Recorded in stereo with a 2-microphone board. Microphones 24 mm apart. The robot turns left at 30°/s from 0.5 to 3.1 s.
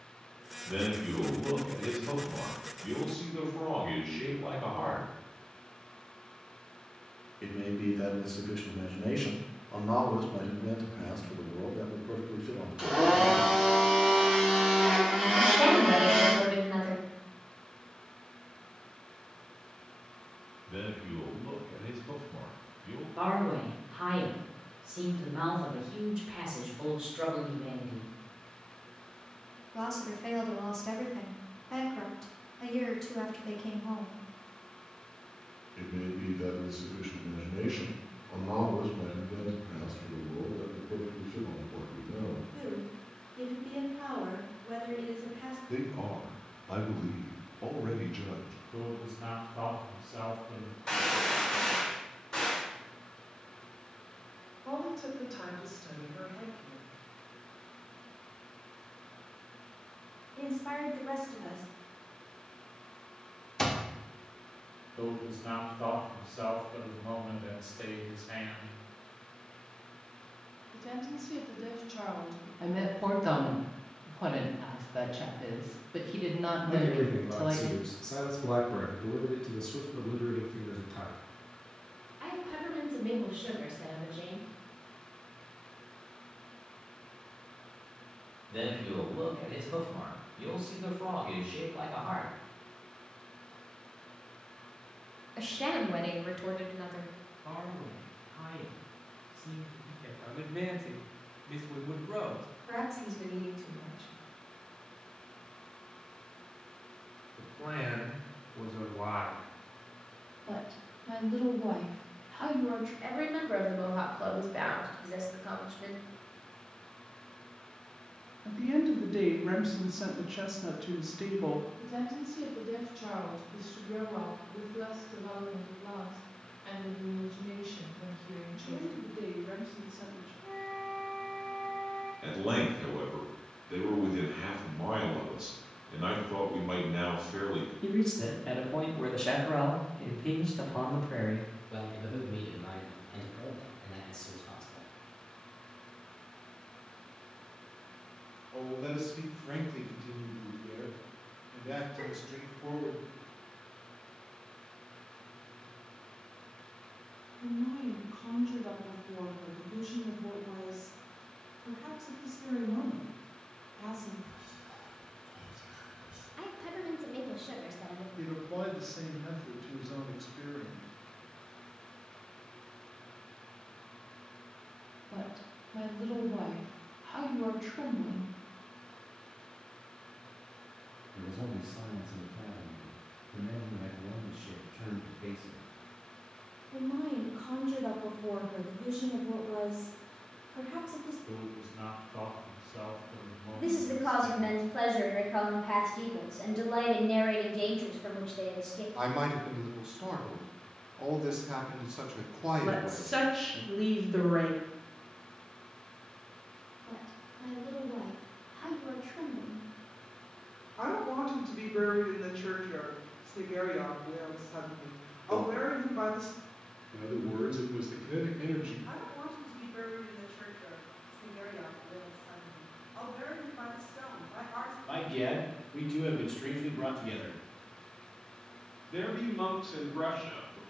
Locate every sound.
0.7 s a man speaking: 140° right, 1.0 m; by 5.1 s 145° left, 1.0 m
7.4 s a man speaking: 10° left (ahead or behind), 0.8 m
12.8 s a blender: 45° right (ahead or behind), 1.8 m
15.3 s a woman speaking: 65° right (ahead or behind), 1.6 m
20.7 s a man speaking: 10° right (ahead or behind), 1.2 m
23.2 s a man speaking: 40° right (ahead or behind), 1.4 m
29.7 s a woman speaking: 10° left (ahead or behind), 0.8 m
35.8 s a man speaking: 20° right (ahead or behind), 1.5 m
42.5 s a woman speaking: 45° right (ahead or behind), 1.2 m
45.7 s a man speaking: 10° left (ahead or behind), 0.7 m
48.7 s a man speaking: 35° right (ahead or behind), 0.9 m
50.9 s a gunshot: 25° left (ahead or behind), 1.7 m
54.6 s a woman speaking: centre (ahead or behind), 1.5 m
60.4 s a woman speaking: 30° left (ahead or behind), 2.0 m
63.6 s an alarm clock: 25° left (ahead or behind), 0.5 m
65.0 s a man speaking: 15° right (ahead or behind), 2.0 m
70.7 s a woman speaking: 5° left (ahead or behind), 0.7 m
72.6 s a woman speaking: 15° right (ahead or behind), 0.6 m
76.7 s a man speaking: 35° left (ahead or behind), 1.4 m
82.2 s a woman speaking: 60° right (ahead or behind), 2 m
88.5 s a man speaking: 60° right (ahead or behind), 1.6 m
95.4 s a woman speaking: centre (ahead or behind), 0.7 m
97.4 s a man speaking: 50° right (ahead or behind), 1.8 m
99.9 s a man speaking: 15° right (ahead or behind), 0.7 m
102.7 s a woman speaking: 20° right (ahead or behind), 1.9 m
107.4 s a man speaking: 25° left (ahead or behind), 1.0 m
110.5 s a woman speaking: 25° right (ahead or behind), 1.4 m
113.0 s a woman speaking: 30° right (ahead or behind), 0.8 m
118.5 s a woman speaking: 10° right (ahead or behind), 0.6 m
121.8 s a woman speaking: 15° right (ahead or behind), 1.1 m
128.5 s a woman speaking: 60° right (ahead or behind), 2 m
130.4 s a flute: 15° left (ahead or behind), 0.9 m
132.2 s a man speaking: 30° right (ahead or behind), 1.1 m
137.8 s a man speaking: 20° left (ahead or behind), 0.8 m
141.7 s a man speaking: 40° left (ahead or behind), 1.1 m
148.5 s a man speaking: 15° right (ahead or behind), 0.9 m
152.0 s tapping: 80° right, 2.0 m
157.4 s a woman speaking: 15° right (ahead or behind), 1.6 m
164.2 s whispering: 35° right (ahead or behind), 1.0 m
166.4 s a woman speaking: 10° right (ahead or behind), 0.6 m
168.2 s a man speaking: 5° left (ahead or behind), 0.8 m
175.1 s a woman speaking: 10° right (ahead or behind), 0.7 m
181.1 s a man speaking: 25° right (ahead or behind), 1.4 m
186.7 s a woman speaking: 35° right (ahead or behind), 1.9 m
191.3 s a man speaking: 30° right (ahead or behind), 1.4 m
193.6 s a woman speaking: 20° left (ahead or behind), 0.8 m
198.9 s a man speaking: 30° right (ahead or behind), 0.6 m
202.6 s a woman speaking: centre (ahead or behind), 0.9 m
206.8 s a woman speaking: 5° left (ahead or behind), 1.4 m
210.8 s a woman speaking: 10° left (ahead or behind), 1.6 m
215.3 s a microwave: 40° right (ahead or behind), 0.5 m
216.9 s a man speaking: 45° right (ahead or behind), 0.9 m
218.8 s a woman speaking: 35° left (ahead or behind), 1.8 m
224.9 s a man speaking: 20° left (ahead or behind), 0.9 m
228.9 s a man speaking: 10° left (ahead or behind), 1.5 m